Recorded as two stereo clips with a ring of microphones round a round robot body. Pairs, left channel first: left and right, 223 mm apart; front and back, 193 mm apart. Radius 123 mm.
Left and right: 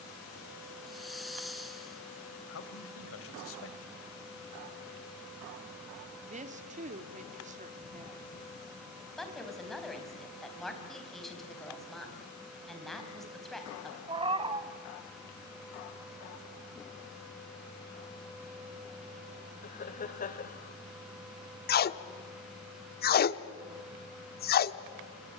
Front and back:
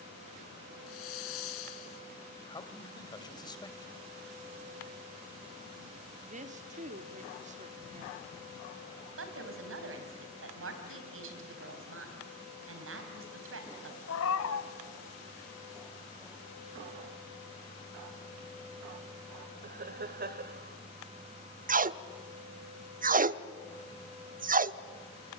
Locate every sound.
0.9 s a hiss: straight ahead, 1.8 m
2.5 s a man speaking: 70° left, 2.5 m
6.2 s a woman speaking: 140° right, 1.6 m
9.2 s a woman speaking: straight behind, 4 m
14.1 s a cat meowing: 20° right, 1.4 m
19.6 s laughter: 145° left, 2 m
21.7 s tape being pulled: 135° left, 0.8 m